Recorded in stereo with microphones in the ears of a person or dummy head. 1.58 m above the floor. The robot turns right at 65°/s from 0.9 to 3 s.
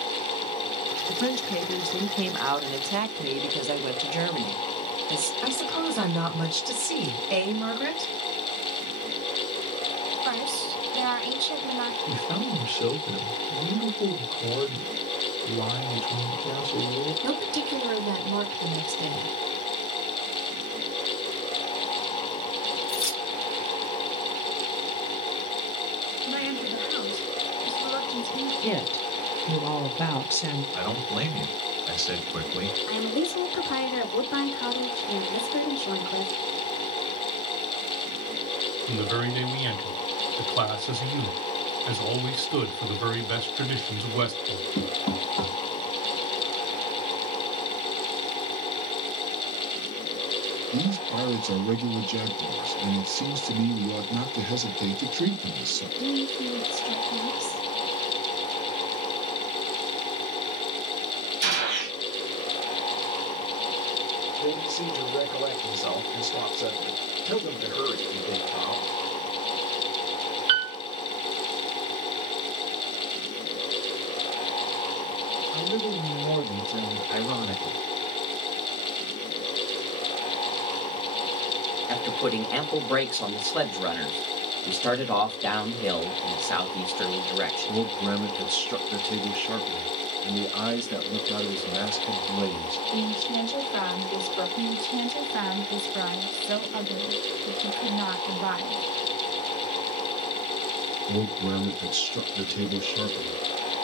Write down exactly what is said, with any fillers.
The French papers then came out and attacked me because I went to Germany. I suppose I'm not much to see, eh, Margaret? First, there are ancient monarchies. We found them Chopin, a wonderful garden lying between the castle wall. No particular event marked the next day. When I entered the house, Miss Reluctance It knew all about Sam. I don't blame you, I said quickly. I am a leasehold proprietor of Woodbine Cottage in Lisford and Shorncliffe. From the very day we entered, the class as a unit has always stood for the very best traditions of Westport. These pirates are regular jackdaws, and it seems to me we ought not to hesitate to treat them as such. Do you feel it struck perhaps? Didn't seem to recollect himself and stopped suddenly. Tell them to hurry, you big Tom. A little mordant and ironical. After putting ample brakes on the sledge runners, we started off downhill in a southeasterly direction. Old Gremmick had struck the table sharply, and the eyes that looked out of his mask had blazed. The enchanter found this bride, the enchanter found this bride so ugly that he could not abide. Old Gremmick had struck the table sharply,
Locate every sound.
1.1 s a woman speaking: 105° left, 0.5 m; by 5.3 s 135° right, 0.5 m
5.4 s a woman speaking: centre (ahead or behind), 1.6 m
10.2 s a woman speaking: 80° right, 0.6 m
12.1 s a man speaking: 35° left (ahead or behind), 1.5 m
17.2 s a woman speaking: 70° right (ahead or behind), 1.7 m
22.9 s keys jangling: 25° left (ahead or behind), 1.9 m
26.3 s a woman speaking: 60° left (ahead or behind), 1.0 m
28.6 s a woman speaking: 15° left (ahead or behind), 0.6 m
30.7 s a man speaking: 5° right (ahead or behind), 1.4 m
32.9 s a woman speaking: 65° left (ahead or behind), 0.9 m
38.9 s a man speaking: 75° right (ahead or behind), 1.6 m
44.8 s knocking: 50° left (ahead or behind), 2.0 m
50.7 s a man speaking: 55° right (ahead or behind), 1.0 m
56.0 s a woman speaking: 50° left (ahead or behind), 1.9 m
61.4 s a gunshot: 60° right (ahead or behind), 1.2 m
64.4 s a man speaking: 35° left (ahead or behind), 1.7 m
70.5 s a piano: 35° right (ahead or behind), 0.6 m
75.5 s a man speaking: 35° left (ahead or behind), 2 m
81.9 s a man speaking: 10° left (ahead or behind), 1.1 m
87.7 s a man speaking: 10° right (ahead or behind), 0.7 m
92.9 s a woman speaking: 30° left (ahead or behind), 2.5 m
94.6 s a woman speaking: 65° right (ahead or behind), 1.3 m
101.1 s a man speaking: 85° right, 1.4 m